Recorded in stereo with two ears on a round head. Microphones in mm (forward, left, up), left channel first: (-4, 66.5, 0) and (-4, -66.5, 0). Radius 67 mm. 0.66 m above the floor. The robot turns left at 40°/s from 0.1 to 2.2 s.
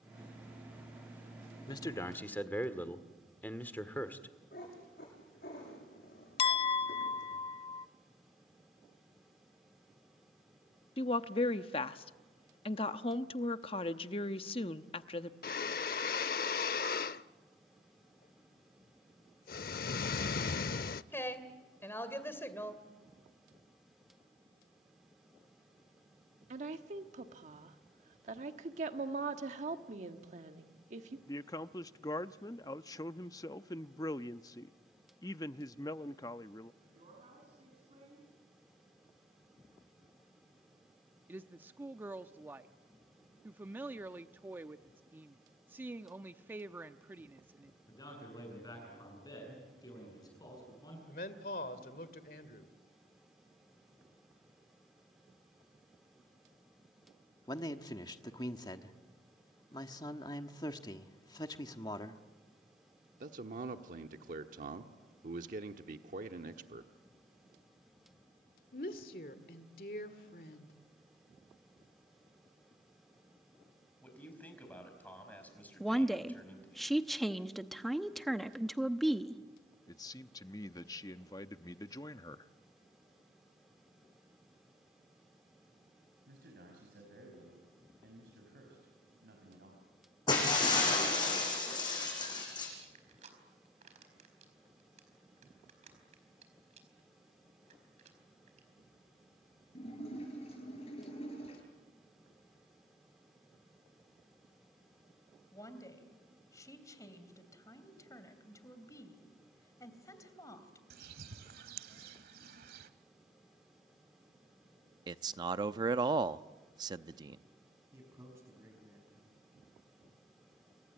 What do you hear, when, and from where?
1.7 s a man speaking: 30° left (ahead or behind), 1.5 m; by 4.4 s 10° left (ahead or behind), 1.5 m
4.5 s a cat meowing: 65° left (ahead or behind), 9.5 m
6.4 s a clink: 40° left (ahead or behind), 0.6 m
11.0 s a woman speaking: 40° left (ahead or behind), 0.8 m
15.4 s breathing: 65° left (ahead or behind), 0.5 m
21.1 s a woman speaking: 15° left (ahead or behind), 2.5 m
26.5 s a woman speaking: 50° right (ahead or behind), 1.5 m
31.3 s a man speaking: 25° left (ahead or behind), 0.5 m
36.8 s a woman speaking: 40° right (ahead or behind), 7 m
41.3 s a woman speaking: 15° right (ahead or behind), 0.7 m
47.9 s a man speaking: 25° left (ahead or behind), 8 m
51.1 s a man speaking: 65° left (ahead or behind), 2 m
57.5 s a man speaking: 30° left (ahead or behind), 1.3 m
63.2 s a man speaking: 55° right (ahead or behind), 1.2 m
68.7 s a woman speaking: 65° left (ahead or behind), 2 m
74.0 s a man speaking: 10° left (ahead or behind), 5 m
75.8 s a woman speaking: centre (ahead or behind), 0.8 m
79.9 s a man speaking: 25° left (ahead or behind), 0.8 m
86.3 s a man speaking: 75° right (ahead or behind), 5.5 m
90.3 s breaking glass: 30° left (ahead or behind), 6 m
92.8 s crushing: 45° right (ahead or behind), 4.5 m
99.8 s a splash: 40° left (ahead or behind), 6.5 m
105.5 s a woman speaking: 20° left (ahead or behind), 3 m
110.9 s a bird: 70° right (ahead or behind), 1.5 m
115.1 s a man speaking: 25° right (ahead or behind), 0.5 m
117.9 s a man speaking: 20° right (ahead or behind), 5 m